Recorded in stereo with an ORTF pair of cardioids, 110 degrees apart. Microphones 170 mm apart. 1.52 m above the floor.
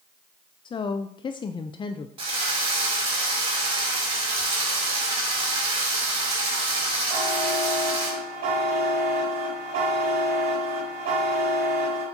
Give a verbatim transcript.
So, kissing him tenderly,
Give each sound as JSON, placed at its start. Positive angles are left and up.
{"t": 0.7, "sound": "a woman speaking", "azimuth_deg": 30, "distance_m": 0.5}
{"t": 2.2, "sound": "a drill", "azimuth_deg": -35, "distance_m": 5.0}
{"t": 7.1, "sound": "a buzzer", "azimuth_deg": -65, "distance_m": 3.5}